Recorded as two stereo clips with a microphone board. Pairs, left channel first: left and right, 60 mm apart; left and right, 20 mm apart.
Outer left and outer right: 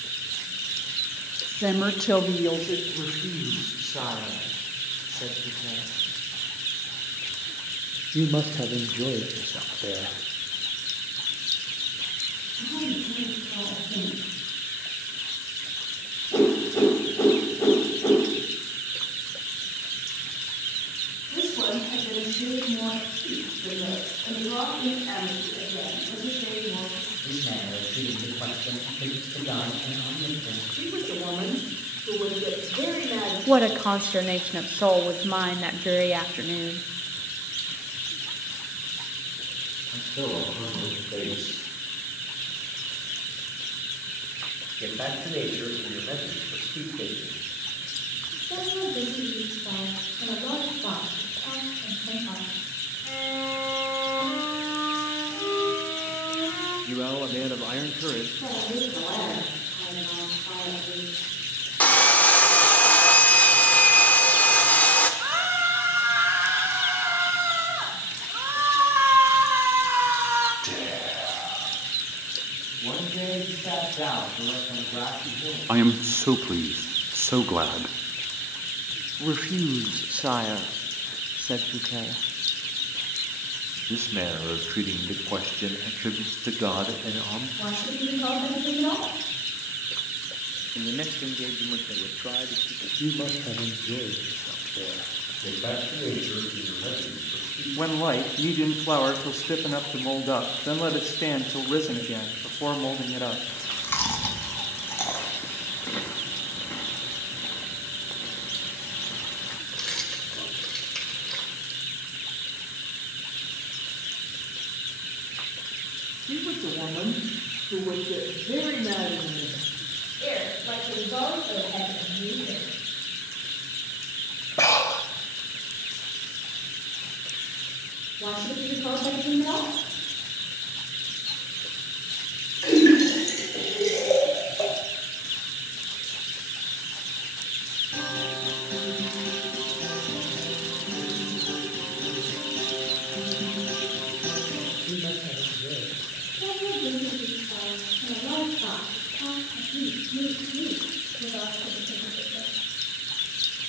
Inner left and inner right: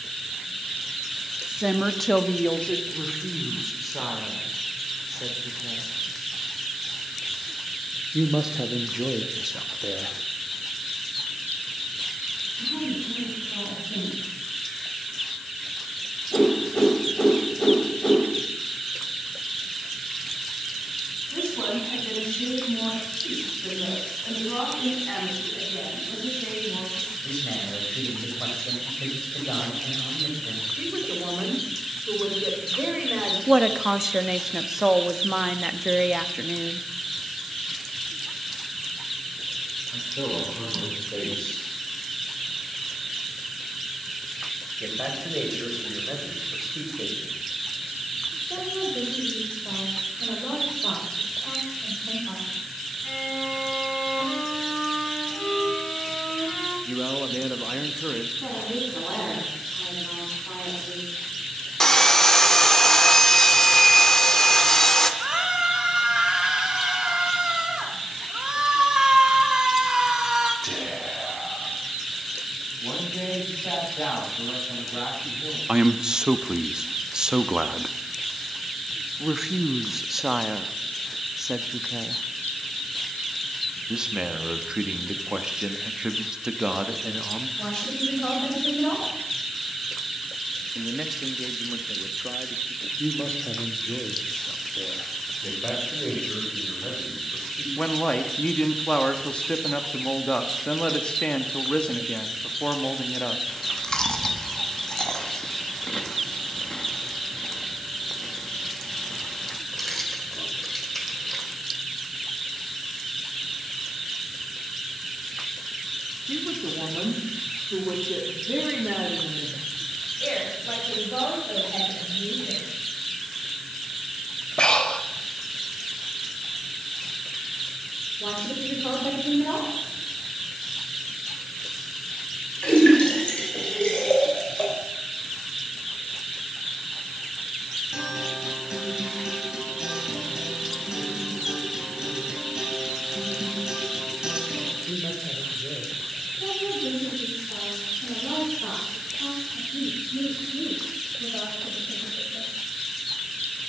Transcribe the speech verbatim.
Tremor till the yielded. Refuse, sire, said Fouquet. You must have enjoyed yourself there. This one had been a shade more acute than most, and the drop in amity again was a shade more. This manner of treating the question makes the gun an omnipotent. She was the woman who would get very mad. What a consternation of soul was mine that very afternoon. I fell upon her face. Get back to nature and your methods for speed taking. Several busy weeks fell, and a large box was packed and sent off. Buell, a man of iron courage. But I leave the letter, I went on quietly. One day he sat down to rest on the grassy hill. I am so pleased, so glad. Refuse, sire, said Fouquet. This manner of treating the question attributes to God an om. Why should he be called anything at all? In the next engagement, they would try to keep it. You must have enjoyed yourself there. Get back to nature in your methods. When light, knead in flour till stiff enough to mold up, then let it stand till risen again before molding it up. She was the woman who would get very mad in a minute. Here, like a buzz of heaven and music. Why should he be called anything at all? You must have enjoyed it. Several busy weeks fell, and a large box was packed and neat, neat, neat, was our publication statement.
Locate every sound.
1.5 s a woman speaking: 45° right (ahead or behind), 1.0 m; by 2.8 s 65° left (ahead or behind), 1.3 m
2.9 s a woman speaking: 5° right (ahead or behind), 2.5 m
8.1 s a man speaking: 30° right (ahead or behind), 0.8 m
12.6 s a woman speaking: 40° left (ahead or behind), 8.5 m
16.3 s a whoosh: 50° left (ahead or behind), 2.5 m
21.3 s a woman speaking: 70° left (ahead or behind), 6 m
27.2 s a man speaking: 80° left, 3.5 m
30.7 s a woman speaking: 70° right (ahead or behind), 3 m
33.5 s a woman speaking: 20° right (ahead or behind), 0.7 m
39.9 s a man speaking: 60° left (ahead or behind), 3 m
44.8 s a man speaking: 20° right (ahead or behind), 3 m
48.5 s a woman speaking: 60° left (ahead or behind), 3.5 m
53.0 s a violin: 75° left (ahead or behind), 8 m
56.9 s a man speaking: centre (ahead or behind), 0.8 m
58.4 s a woman speaking: 55° left (ahead or behind), 7.5 m
61.8 s sawing: 30° left (ahead or behind), 0.9 m
65.2 s a scream: 45° right (ahead or behind), 3 m
70.6 s whispering: 5° left (ahead or behind), 3.5 m
72.8 s a man speaking: 60° left (ahead or behind), 5 m
75.7 s a man speaking: 40° right (ahead or behind), 0.6 m
79.2 s a woman speaking: 20° right (ahead or behind), 0.6 m
83.9 s a man speaking: 45° right (ahead or behind), 0.8 m
87.6 s a woman speaking: 45° left (ahead or behind), 4 m
90.8 s a man speaking: 20° right (ahead or behind), 0.9 m
93.0 s a man speaking: 45° left (ahead or behind), 1.2 m
95.4 s a man speaking: 70° left (ahead or behind), 3 m
97.8 s a man speaking: 50° left (ahead or behind), 1.0 m
103.5 s chewing: 40° left (ahead or behind), 1.1 m
109.7 s keys jangling: 10° left (ahead or behind), 1.6 m
116.2 s a woman speaking: 55° right (ahead or behind), 2 m
120.2 s a woman speaking: 70° left (ahead or behind), 4 m
124.6 s breathing: 60° left (ahead or behind), 0.8 m
128.2 s a woman speaking: 75° left (ahead or behind), 2.0 m
132.6 s a splash: 75° left (ahead or behind), 3 m
137.9 s a guitar: 35° right (ahead or behind), 3.5 m
144.9 s a man speaking: 75° left (ahead or behind), 2 m
146.4 s a woman speaking: 55° left (ahead or behind), 7 m
149.7 s a woman speaking: 60° left (ahead or behind), 9 m